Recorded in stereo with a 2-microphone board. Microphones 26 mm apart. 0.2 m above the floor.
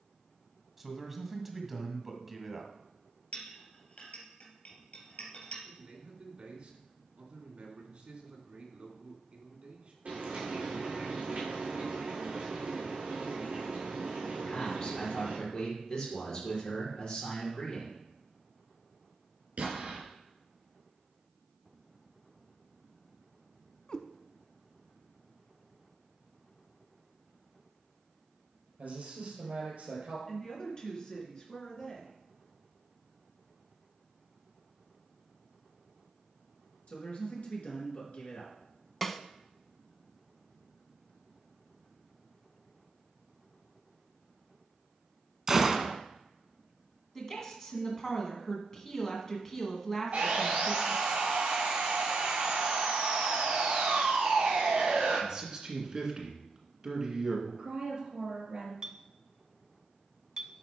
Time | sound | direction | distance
0.8 | a man speaking | 5° right (ahead or behind) | 1.4 m
3.3 | a clink | 60° left (ahead or behind) | 3.5 m
5.7 | a man speaking | 40° right (ahead or behind) | 2.5 m
10.1 | frying | 50° right (ahead or behind) | 5 m
14.4 | a man speaking | 35° left (ahead or behind) | 3.5 m
19.6 | an explosion | 60° right (ahead or behind) | 3.5 m
23.9 | a cat meowing | 35° left (ahead or behind) | 0.8 m
28.8 | a man speaking | 60° right (ahead or behind) | 4.5 m
30.3 | a woman speaking | 30° left (ahead or behind) | 3 m
36.9 | a man speaking | 55° left (ahead or behind) | 3.5 m
39.0 | a snare drum | 10° left (ahead or behind) | 0.6 m
45.5 | a gunshot | 15° right (ahead or behind) | 0.8 m
47.1 | a woman speaking | 20° left (ahead or behind) | 2 m
50.1 | sawing | 50° right (ahead or behind) | 5 m
55.2 | a man speaking | 20° right (ahead or behind) | 2.5 m
57.5 | a woman speaking | 30° right (ahead or behind) | 4.5 m
58.8 | a clink | 20° right (ahead or behind) | 0.8 m